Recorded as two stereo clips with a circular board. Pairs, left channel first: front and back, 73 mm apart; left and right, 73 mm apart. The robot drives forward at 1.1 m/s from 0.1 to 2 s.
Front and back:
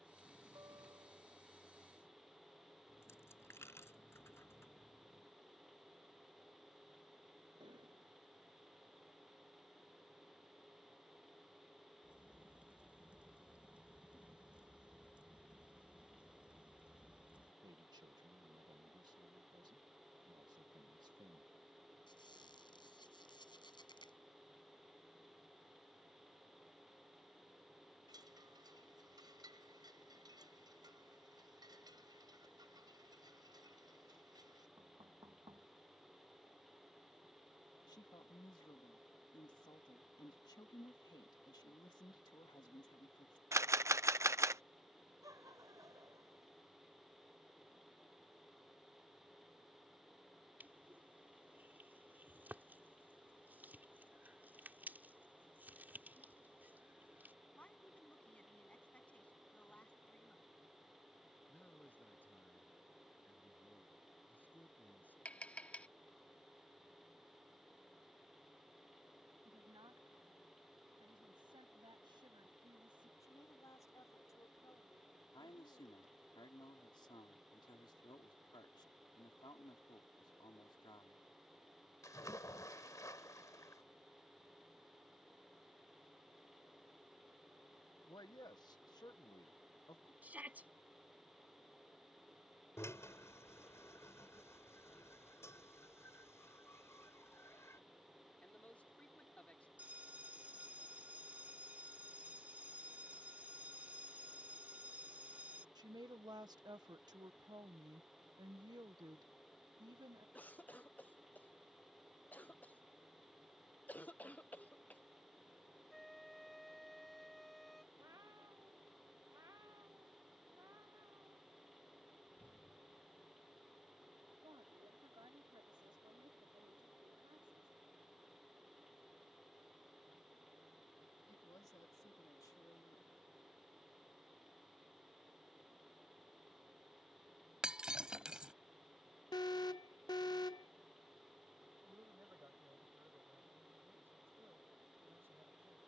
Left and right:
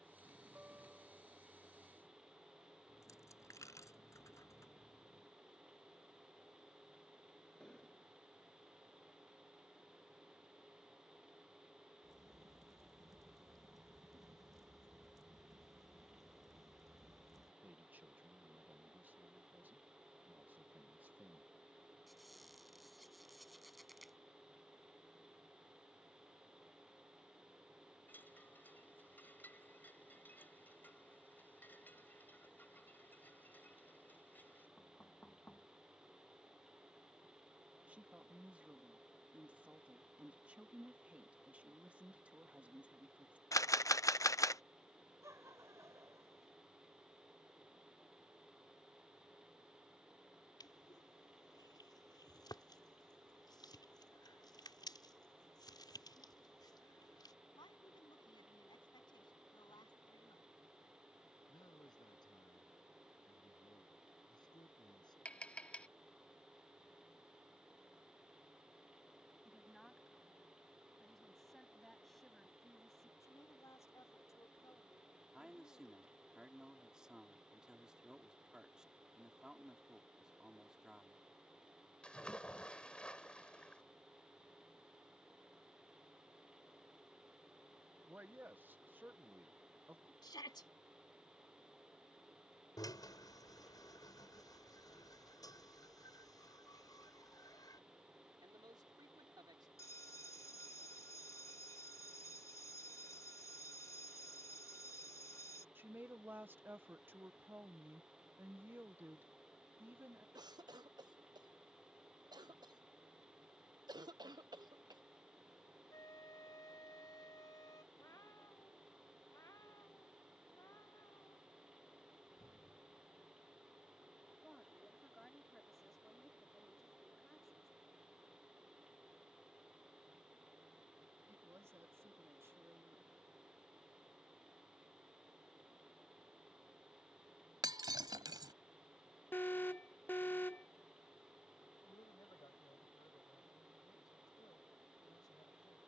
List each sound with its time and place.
0.6 s a guitar: 160° right; by 1.5 s 165° right
2.9 s a dropped coin: 50° left
7.6 s an explosion: 170° left
12.0 s a crack: 105° right
17.6 s a man speaking: 155° right
22.1 s a squeak: straight ahead
28.1 s a chime: 155° left
34.8 s knocking: 160° left
37.9 s a woman speaking: 20° right
43.5 s a camera shutter: 130° left
45.2 s laughter: 140° right
50.6 s crushing: 115° left
57.5 s a woman speaking: 75° left
61.5 s a man speaking: 70° left
65.2 s tapping: 40° left
69.5 s a woman speaking: straight behind
73.2 s a woman speaking: 40° left
75.3 s a man speaking: 10° right
82.0 s a splash: 15° left
88.1 s a man speaking: 25° right
90.2 s a shout: 115° left
92.8 s a drill: 55° left
98.4 s a man speaking: 70° right
99.8 s a bell: 115° left
105.8 s a woman speaking: 155° right
110.3 s a cough: 65° right
115.9 s a flute: 90° left
117.9 s a cat meowing: 135° left
122.3 s a whoosh: 70° left
124.4 s a woman speaking: 175° left
131.3 s a woman speaking: 35° right
137.6 s breaking glass: 100° right
139.3 s an alarm: 25° left
141.8 s a man speaking: 120° left